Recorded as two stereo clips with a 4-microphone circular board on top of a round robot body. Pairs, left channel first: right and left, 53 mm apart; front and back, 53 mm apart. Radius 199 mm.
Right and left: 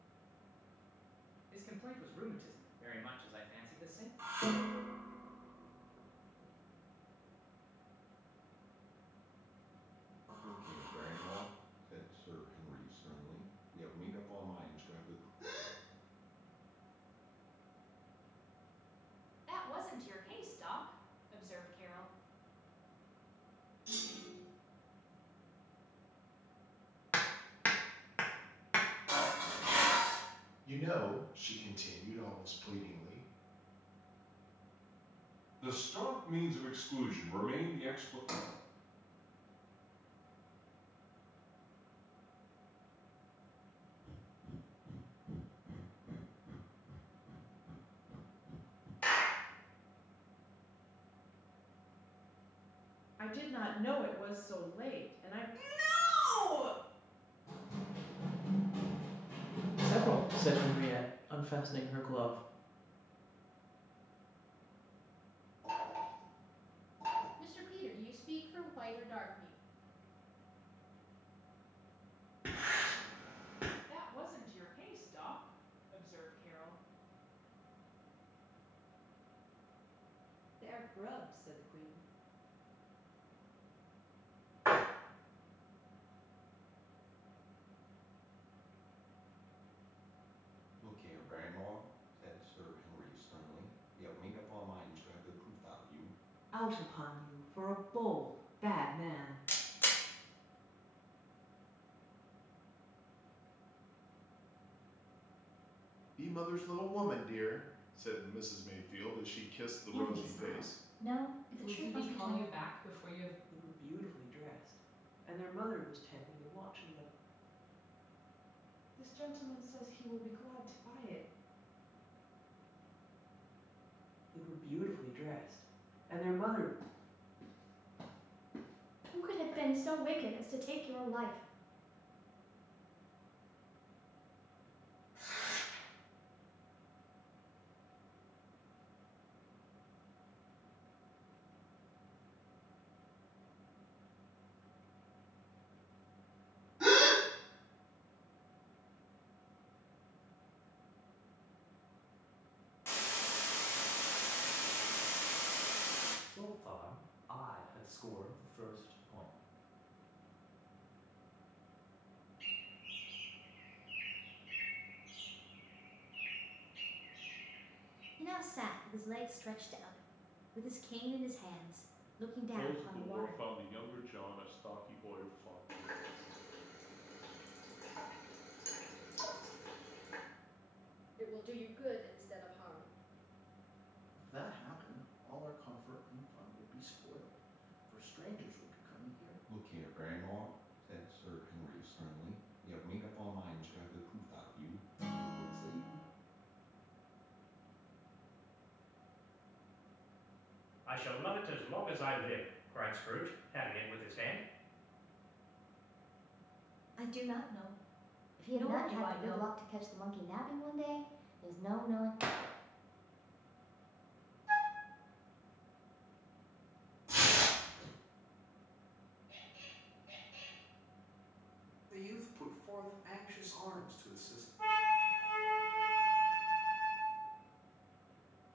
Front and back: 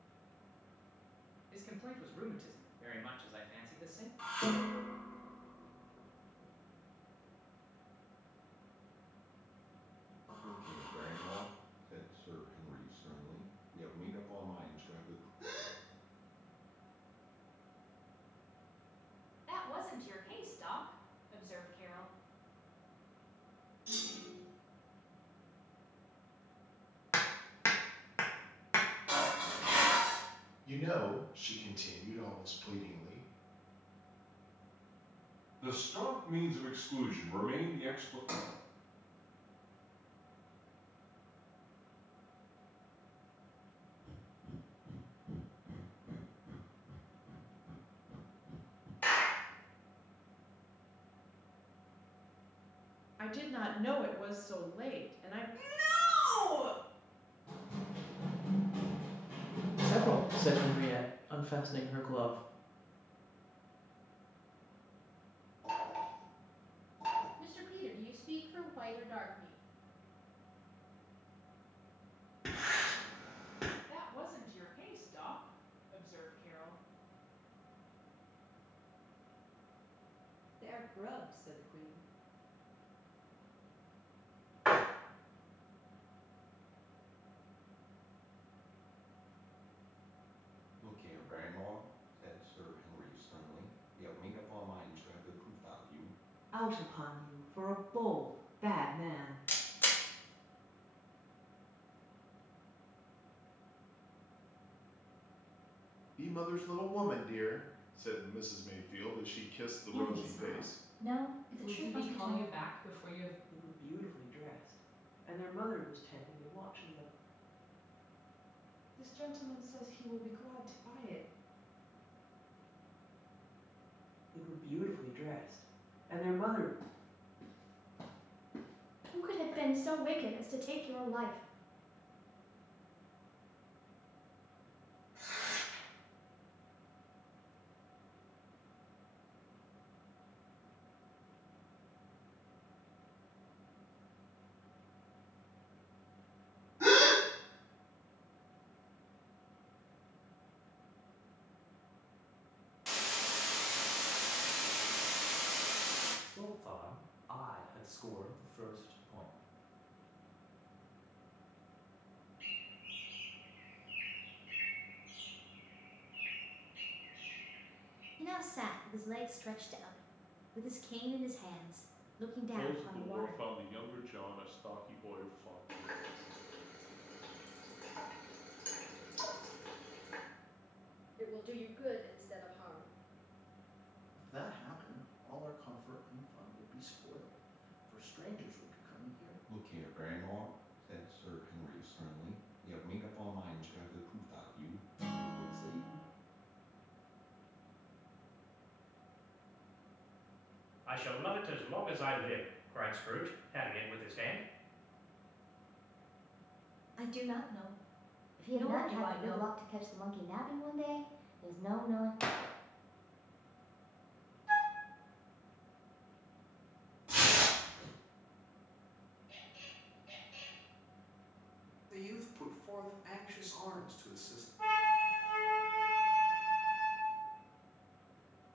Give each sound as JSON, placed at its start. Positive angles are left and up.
{"t": 1.5, "sound": "a man speaking", "azimuth_deg": 115, "distance_m": 1.0}
{"t": 4.2, "sound": "dishes clattering", "azimuth_deg": 65, "distance_m": 0.6}
{"t": 10.4, "sound": "a man speaking", "azimuth_deg": 150, "distance_m": 0.9}
{"t": 15.4, "sound": "a gasp", "azimuth_deg": 125, "distance_m": 1.1}
{"t": 19.5, "sound": "a woman speaking", "azimuth_deg": 10, "distance_m": 1.2}
{"t": 23.9, "sound": "a clunk", "azimuth_deg": 135, "distance_m": 0.7}
{"t": 27.1, "sound": "hammering", "azimuth_deg": -35, "distance_m": 0.5}
{"t": 29.1, "sound": "dishes clattering", "azimuth_deg": 125, "distance_m": 1.2}
{"t": 30.6, "sound": "a man speaking", "azimuth_deg": 85, "distance_m": 1.3}
{"t": 35.6, "sound": "a man speaking", "azimuth_deg": 165, "distance_m": 1.8}
{"t": 38.3, "sound": "a sliding door", "azimuth_deg": 160, "distance_m": 1.3}
{"t": 44.0, "sound": "breathing", "azimuth_deg": 135, "distance_m": 0.9}
{"t": 49.0, "sound": "a clap", "azimuth_deg": -40, "distance_m": 0.9}
{"t": 53.2, "sound": "a woman speaking", "azimuth_deg": -90, "distance_m": 0.8}
{"t": 55.5, "sound": "a shout", "azimuth_deg": 170, "distance_m": 1.5}
{"t": 57.5, "sound": "running footsteps", "azimuth_deg": -70, "distance_m": 1.1}
{"t": 59.8, "sound": "a woman speaking", "azimuth_deg": -45, "distance_m": 0.9}
{"t": 65.6, "sound": "knocking", "azimuth_deg": 110, "distance_m": 1.5}
{"t": 67.4, "sound": "a woman speaking", "azimuth_deg": -170, "distance_m": 0.7}
{"t": 72.5, "sound": "writing", "azimuth_deg": 85, "distance_m": 1.2}
{"t": 73.9, "sound": "a woman speaking", "azimuth_deg": -25, "distance_m": 1.0}
{"t": 80.6, "sound": "a woman speaking", "azimuth_deg": 130, "distance_m": 1.7}
{"t": 84.7, "sound": "a door slam", "azimuth_deg": 100, "distance_m": 1.2}
{"t": 90.8, "sound": "a man speaking", "azimuth_deg": 160, "distance_m": 1.6}
{"t": 96.5, "sound": "a woman speaking", "azimuth_deg": -175, "distance_m": 1.6}
{"t": 99.5, "sound": "a camera shutter", "azimuth_deg": -45, "distance_m": 0.6}
{"t": 106.2, "sound": "a man speaking", "azimuth_deg": -35, "distance_m": 0.9}
{"t": 109.9, "sound": "a woman speaking", "azimuth_deg": -140, "distance_m": 1.2}
{"t": 111.6, "sound": "a woman speaking", "azimuth_deg": -40, "distance_m": 1.4}
{"t": 113.5, "sound": "a woman speaking", "azimuth_deg": -5, "distance_m": 0.9}
{"t": 119.0, "sound": "a woman speaking", "azimuth_deg": -105, "distance_m": 1.5}
{"t": 124.3, "sound": "a woman speaking", "azimuth_deg": 170, "distance_m": 1.5}
{"t": 126.8, "sound": "footsteps", "azimuth_deg": 65, "distance_m": 0.9}
{"t": 129.1, "sound": "a woman speaking", "azimuth_deg": 140, "distance_m": 0.7}
{"t": 135.2, "sound": "tearing paper", "azimuth_deg": -135, "distance_m": 0.7}
{"t": 146.8, "sound": "a gasp", "azimuth_deg": 160, "distance_m": 1.5}
{"t": 152.9, "sound": "a hiss", "azimuth_deg": -95, "distance_m": 0.7}
{"t": 156.2, "sound": "a man speaking", "azimuth_deg": -115, "distance_m": 1.0}
{"t": 162.4, "sound": "a bird", "azimuth_deg": 180, "distance_m": 1.0}
{"t": 168.2, "sound": "a woman speaking", "azimuth_deg": 130, "distance_m": 0.7}
{"t": 172.4, "sound": "a man speaking", "azimuth_deg": -115, "distance_m": 0.8}
{"t": 175.7, "sound": "a running tap", "azimuth_deg": -65, "distance_m": 0.8}
{"t": 181.2, "sound": "a woman speaking", "azimuth_deg": 135, "distance_m": 0.9}
{"t": 184.2, "sound": "a man speaking", "azimuth_deg": 100, "distance_m": 1.7}
{"t": 189.5, "sound": "a man speaking", "azimuth_deg": 105, "distance_m": 1.6}
{"t": 195.0, "sound": "a guitar", "azimuth_deg": -95, "distance_m": 1.2}
{"t": 200.9, "sound": "a man speaking", "azimuth_deg": -120, "distance_m": 1.0}
{"t": 207.0, "sound": "a woman speaking", "azimuth_deg": 130, "distance_m": 0.9}
{"t": 208.4, "sound": "a woman speaking", "azimuth_deg": 160, "distance_m": 0.7}
{"t": 212.2, "sound": "a gunshot", "azimuth_deg": 55, "distance_m": 0.6}
{"t": 214.5, "sound": "a flute", "azimuth_deg": 110, "distance_m": 1.1}
{"t": 217.1, "sound": "tearing paper", "azimuth_deg": 115, "distance_m": 1.0}
{"t": 219.3, "sound": "a squeak", "azimuth_deg": 80, "distance_m": 1.1}
{"t": 221.9, "sound": "a man speaking", "azimuth_deg": 100, "distance_m": 1.1}
{"t": 224.6, "sound": "a flute", "azimuth_deg": -65, "distance_m": 1.6}